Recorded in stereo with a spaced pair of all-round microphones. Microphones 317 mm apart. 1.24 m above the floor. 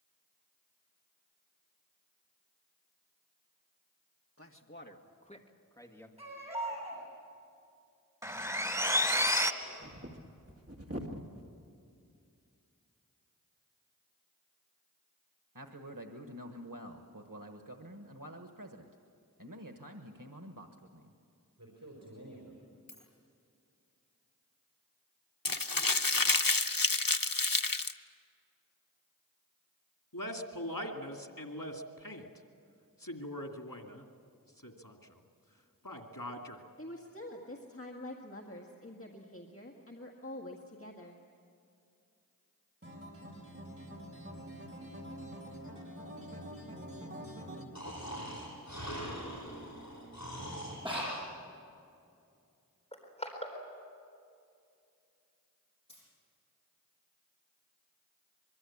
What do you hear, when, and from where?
4.4 s a man speaking: 45° left (ahead or behind), 1.9 m; by 6.1 s 5° left (ahead or behind), 2.5 m
6.2 s a baby crying: 20° right (ahead or behind), 8 m
8.2 s sawing: 10° right (ahead or behind), 1.1 m
9.6 s breathing: 45° right (ahead or behind), 2 m
15.6 s a man speaking: 70° right (ahead or behind), 1.4 m
21.6 s a man speaking: 80° right, 5 m
22.9 s a dropped coin: 85° left, 5.5 m
25.4 s crumpling: 85° left, 0.8 m
30.1 s a man speaking: 85° left, 2.5 m
36.8 s a woman speaking: 40° left (ahead or behind), 1.8 m
42.8 s a guitar: 40° right (ahead or behind), 3.5 m
47.8 s snoring: 55° left (ahead or behind), 10 m
50.9 s breathing: 15° right (ahead or behind), 9 m
52.9 s crushing: 20° left (ahead or behind), 4 m
55.9 s a dropped coin: 15° left (ahead or behind), 8 m